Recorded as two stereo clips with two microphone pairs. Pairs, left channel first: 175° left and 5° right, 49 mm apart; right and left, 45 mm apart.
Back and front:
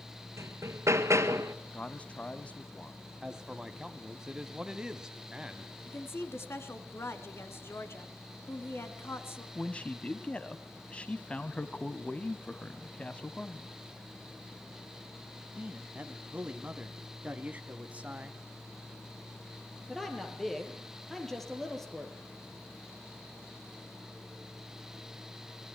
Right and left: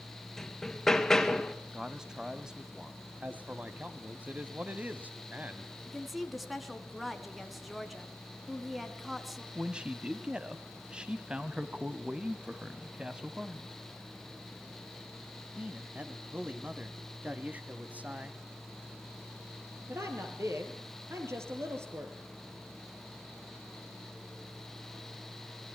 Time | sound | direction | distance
0.4 | hammering | 10° right | 1.8 m
1.7 | a man speaking | 150° left | 1.1 m
3.2 | a man speaking | 70° left | 1.1 m
5.8 | a woman speaking | 175° left | 2.5 m
9.6 | a man speaking | 140° left | 1.2 m
15.6 | a man speaking | 50° left | 1.3 m
19.9 | a woman speaking | 95° left | 4.5 m